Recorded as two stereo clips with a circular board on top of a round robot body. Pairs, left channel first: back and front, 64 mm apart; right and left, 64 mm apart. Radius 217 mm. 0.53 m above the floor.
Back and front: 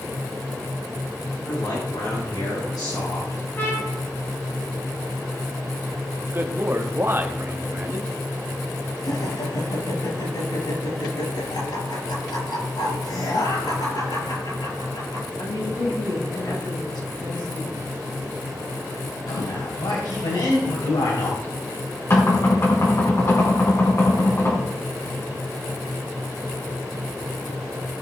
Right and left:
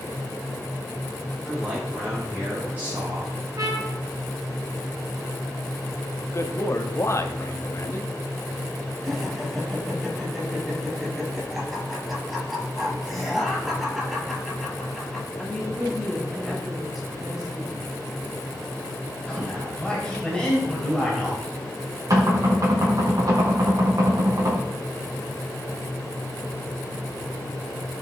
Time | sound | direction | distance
1.4 | a man speaking | 170° left | 7 m
3.6 | a trumpet | 120° left | 2.5 m
6.2 | a man speaking | 50° right | 1.6 m
9.0 | laughter | straight behind | 7 m
15.4 | a woman speaking | 170° left | 7 m
19.3 | a man speaking | 175° right | 4.5 m
22.1 | knocking | 130° left | 5 m